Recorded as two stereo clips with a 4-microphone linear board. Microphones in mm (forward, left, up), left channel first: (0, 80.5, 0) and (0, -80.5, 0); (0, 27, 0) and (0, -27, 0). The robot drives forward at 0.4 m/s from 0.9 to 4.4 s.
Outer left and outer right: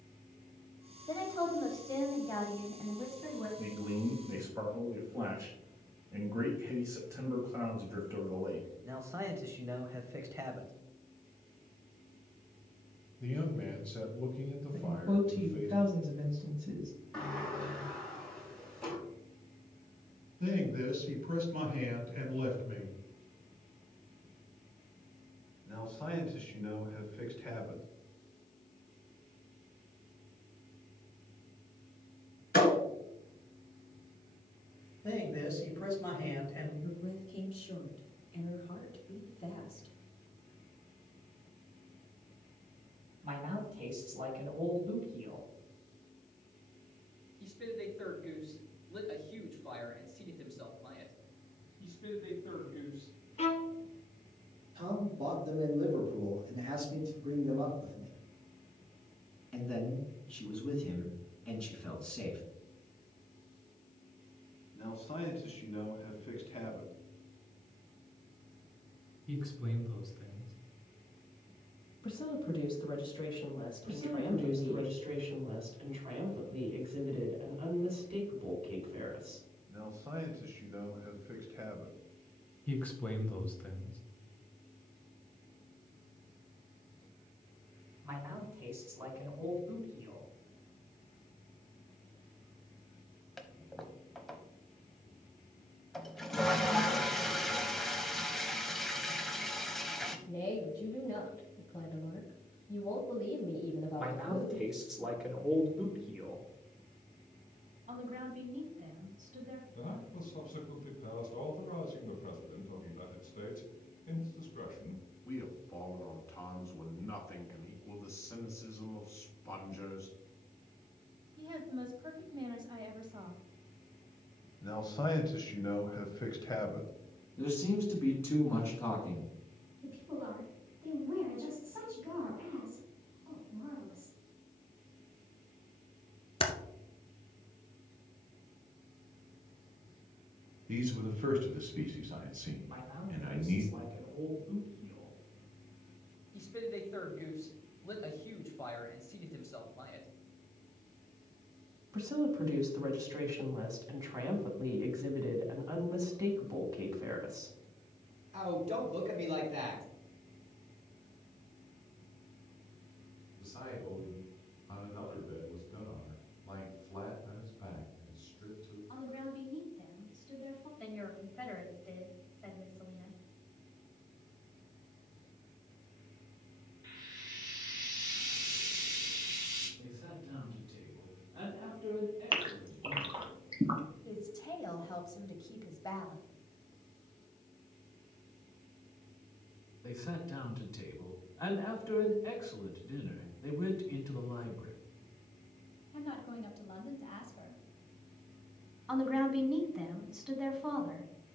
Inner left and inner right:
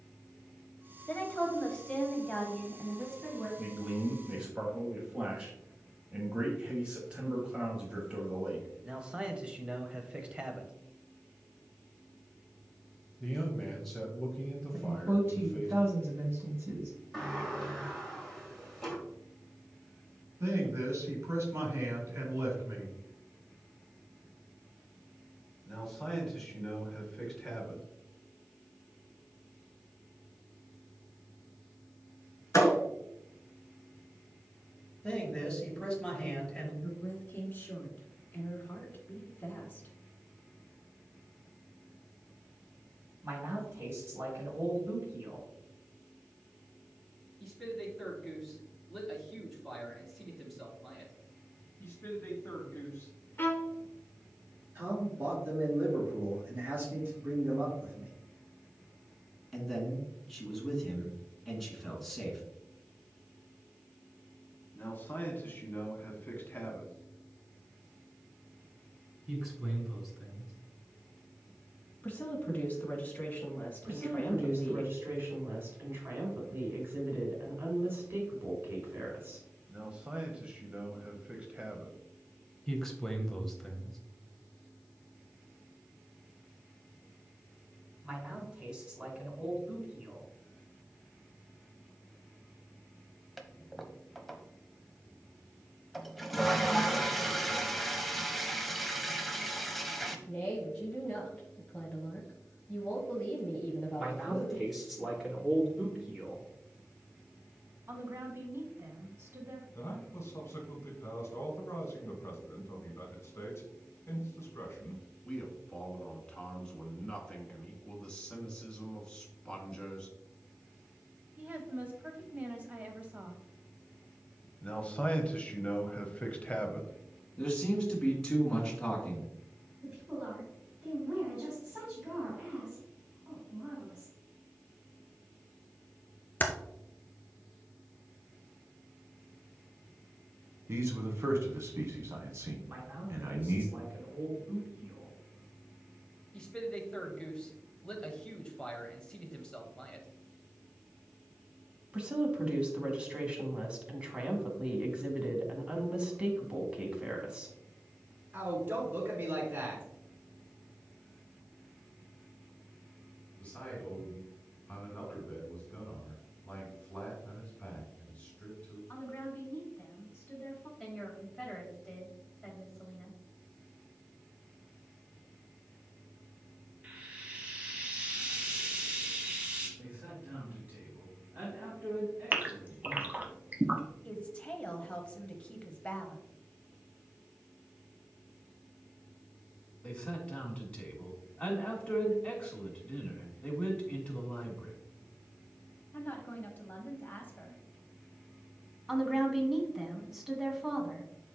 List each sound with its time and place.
1.1 s a woman speaking: 25° left (ahead or behind), 1.0 m; by 3.5 s 15° left (ahead or behind), 1.5 m
3.6 s a man speaking: 20° right (ahead or behind), 1.4 m
8.8 s a man speaking: 15° right (ahead or behind), 0.9 m
13.2 s a man speaking: 10° left (ahead or behind), 1.2 m
14.7 s a woman speaking: 40° right (ahead or behind), 2.5 m
17.1 s a sliding door: 5° left (ahead or behind), 3.5 m
20.4 s a man speaking: 65° right (ahead or behind), 2.5 m
25.6 s a man speaking: 5° left (ahead or behind), 2 m
32.5 s a thud: 75° left (ahead or behind), 1.8 m
35.0 s a man speaking: 15° left (ahead or behind), 3.5 m
36.8 s a woman speaking: 40° left (ahead or behind), 2.5 m
43.2 s a man speaking: 45° right (ahead or behind), 2.5 m
47.4 s a man speaking: centre (ahead or behind), 3.5 m
51.8 s a man speaking: 30° left (ahead or behind), 2 m
53.4 s a violin: 40° left (ahead or behind), 0.9 m
54.8 s a man speaking: 35° right (ahead or behind), 3.5 m
59.5 s a man speaking: 5° left (ahead or behind), 2.5 m
64.7 s a man speaking: 40° left (ahead or behind), 1.8 m
69.3 s a man speaking: centre (ahead or behind), 4 m
72.0 s a woman speaking: 30° left (ahead or behind), 2 m
73.8 s a woman speaking: 45° right (ahead or behind), 3.5 m
79.7 s a man speaking: 20° right (ahead or behind), 1.0 m
82.7 s a man speaking: 10° left (ahead or behind), 1.0 m
88.0 s a man speaking: 15° right (ahead or behind), 3.5 m
93.4 s a toilet flushing: centre (ahead or behind), 0.9 m
100.3 s a woman speaking: 25° left (ahead or behind), 1.4 m
104.0 s a man speaking: 5° right (ahead or behind), 3.5 m
107.9 s a woman speaking: 50° right (ahead or behind), 1.9 m
109.8 s a man speaking: 60° left (ahead or behind), 1.8 m
115.2 s a man speaking: 20° left (ahead or behind), 2.5 m
121.4 s a woman speaking: 30° right (ahead or behind), 1.2 m
124.6 s a man speaking: 25° left (ahead or behind), 1.0 m
127.4 s a man speaking: 15° left (ahead or behind), 2.5 m
129.8 s a woman speaking: 20° right (ahead or behind), 2.5 m
136.4 s typing on a keyboard: 35° left (ahead or behind), 0.8 m
140.7 s a man speaking: 55° right (ahead or behind), 1.6 m
142.7 s a man speaking: 35° right (ahead or behind), 3 m
146.3 s a man speaking: 20° left (ahead or behind), 1.2 m
151.9 s a woman speaking: 20° right (ahead or behind), 1.9 m
158.3 s a man speaking: 40° right (ahead or behind), 3 m
163.4 s a man speaking: 30° left (ahead or behind), 2.5 m
168.9 s a woman speaking: 35° left (ahead or behind), 2.5 m
170.8 s a woman speaking: 10° left (ahead or behind), 1.5 m
176.8 s frying: 25° right (ahead or behind), 1.7 m
179.8 s a man speaking: 30° right (ahead or behind), 3.5 m
182.3 s a gasp: 30° right (ahead or behind), 1.1 m
184.1 s a woman speaking: 25° left (ahead or behind), 1.0 m
189.8 s a man speaking: 20° left (ahead or behind), 2.5 m
195.9 s a woman speaking: 40° left (ahead or behind), 1.7 m
198.9 s a woman speaking: 5° right (ahead or behind), 1.7 m